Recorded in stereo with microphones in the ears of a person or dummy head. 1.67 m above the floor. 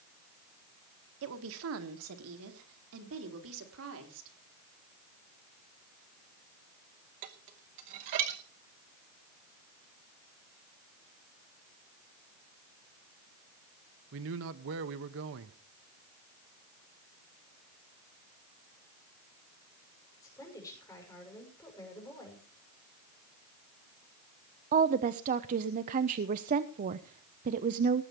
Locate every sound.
1.2 s a woman speaking: 65° right (ahead or behind), 1.4 m; by 4.4 s 70° right (ahead or behind), 3.5 m
7.2 s dishes clattering: 30° right (ahead or behind), 1.0 m
14.1 s a man speaking: 65° right (ahead or behind), 0.9 m
20.2 s a woman speaking: 15° left (ahead or behind), 6.5 m
24.7 s a woman speaking: 45° right (ahead or behind), 0.6 m